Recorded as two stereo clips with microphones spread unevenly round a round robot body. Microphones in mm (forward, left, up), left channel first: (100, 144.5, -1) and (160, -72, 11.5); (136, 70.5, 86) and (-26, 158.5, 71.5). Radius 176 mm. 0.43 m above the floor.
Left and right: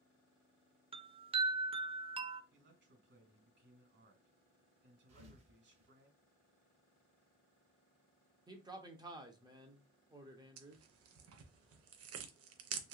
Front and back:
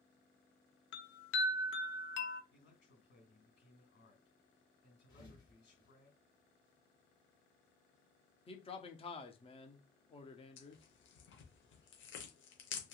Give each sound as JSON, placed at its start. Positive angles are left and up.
{"t": 0.9, "sound": "a chime", "azimuth_deg": -5, "distance_m": 0.5}
{"t": 2.5, "sound": "a man speaking", "azimuth_deg": -40, "distance_m": 2.0}
{"t": 5.1, "sound": "a thud", "azimuth_deg": -100, "distance_m": 0.7}
{"t": 8.5, "sound": "a man speaking", "azimuth_deg": -20, "distance_m": 0.8}
{"t": 10.6, "sound": "tearing paper", "azimuth_deg": -50, "distance_m": 0.6}